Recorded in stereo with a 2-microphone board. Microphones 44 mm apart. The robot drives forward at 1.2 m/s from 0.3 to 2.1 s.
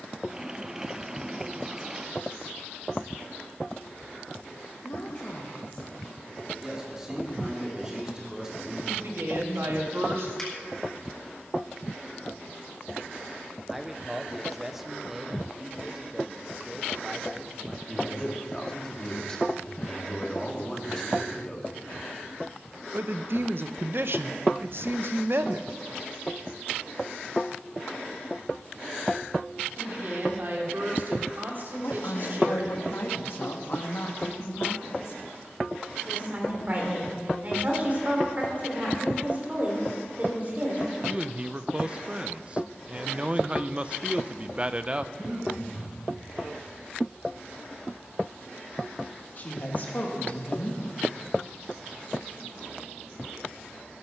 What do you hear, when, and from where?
4.8 s a woman speaking: 35° left (ahead or behind), 1.5 m
6.6 s a man speaking: 15° right (ahead or behind), 3 m
8.9 s a woman speaking: 75° right (ahead or behind), 2.5 m
10.4 s a finger snap: 10° left (ahead or behind), 5 m
13.7 s a man speaking: 10° right (ahead or behind), 1.0 m
17.9 s a man speaking: 15° left (ahead or behind), 2.5 m
22.9 s a man speaking: 55° right (ahead or behind), 0.7 m
29.8 s a woman speaking: 50° right (ahead or behind), 3 m
31.8 s a woman speaking: 60° left (ahead or behind), 1.7 m
36.0 s a woman speaking: 40° right (ahead or behind), 4 m
41.0 s a man speaking: 25° right (ahead or behind), 0.5 m
45.1 s breathing: 60° right (ahead or behind), 5 m
49.4 s a woman speaking: 45° left (ahead or behind), 2.5 m